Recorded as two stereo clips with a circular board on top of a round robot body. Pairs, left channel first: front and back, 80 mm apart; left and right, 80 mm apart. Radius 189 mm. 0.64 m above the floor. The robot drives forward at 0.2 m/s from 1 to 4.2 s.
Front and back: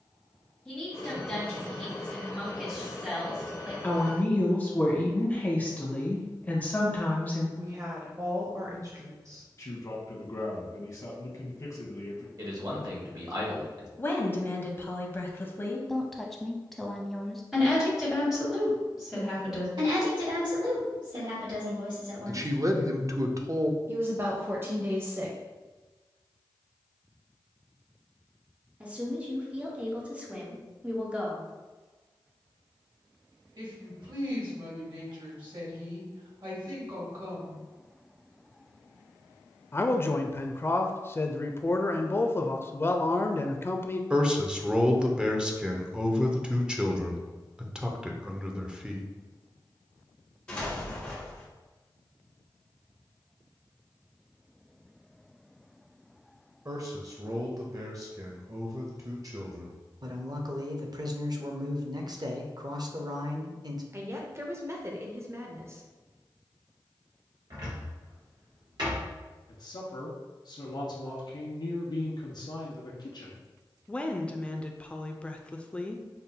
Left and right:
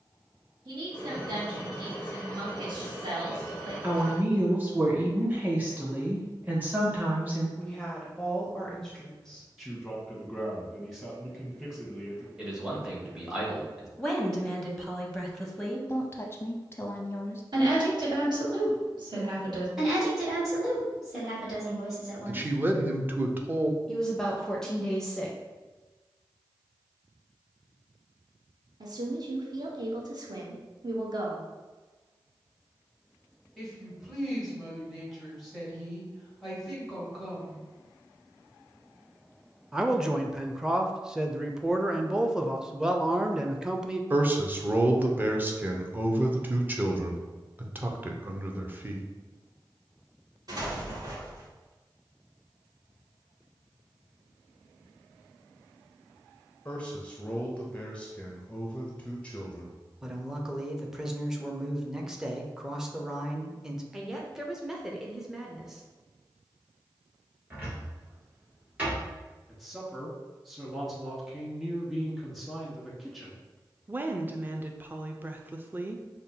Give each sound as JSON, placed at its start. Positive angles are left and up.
{"t": 0.7, "sound": "a woman speaking", "azimuth_deg": -75, "distance_m": 1.6}
{"t": 3.8, "sound": "a woman speaking", "azimuth_deg": -45, "distance_m": 1.2}
{"t": 7.6, "sound": "a woman speaking", "azimuth_deg": 170, "distance_m": 0.9}
{"t": 9.6, "sound": "a man speaking", "azimuth_deg": 0, "distance_m": 1.0}
{"t": 12.4, "sound": "a man speaking", "azimuth_deg": -170, "distance_m": 1.6}
{"t": 14.0, "sound": "a woman speaking", "azimuth_deg": 10, "distance_m": 0.8}
{"t": 15.9, "sound": "a woman speaking", "azimuth_deg": 85, "distance_m": 0.7}
{"t": 17.5, "sound": "a woman speaking", "azimuth_deg": -95, "distance_m": 1.5}
{"t": 19.8, "sound": "a woman speaking", "azimuth_deg": -175, "distance_m": 1.8}
{"t": 22.3, "sound": "a man speaking", "azimuth_deg": -150, "distance_m": 0.6}
{"t": 23.9, "sound": "a woman speaking", "azimuth_deg": 165, "distance_m": 0.9}
{"t": 28.8, "sound": "a woman speaking", "azimuth_deg": -105, "distance_m": 1.0}
{"t": 33.6, "sound": "a woman speaking", "azimuth_deg": 180, "distance_m": 2.0}
{"t": 39.7, "sound": "a man speaking", "azimuth_deg": -15, "distance_m": 0.6}
{"t": 44.1, "sound": "a man speaking", "azimuth_deg": -115, "distance_m": 0.8}
{"t": 50.5, "sound": "an explosion", "azimuth_deg": -75, "distance_m": 1.5}
{"t": 56.6, "sound": "a man speaking", "azimuth_deg": 160, "distance_m": 0.7}
{"t": 60.0, "sound": "a man speaking", "azimuth_deg": -175, "distance_m": 0.8}
{"t": 63.9, "sound": "a woman speaking", "azimuth_deg": -170, "distance_m": 0.7}
{"t": 67.5, "sound": "a cupboard door", "azimuth_deg": -160, "distance_m": 1.7}
{"t": 69.5, "sound": "a man speaking", "azimuth_deg": 0, "distance_m": 1.1}
{"t": 73.9, "sound": "a woman speaking", "azimuth_deg": -60, "distance_m": 0.5}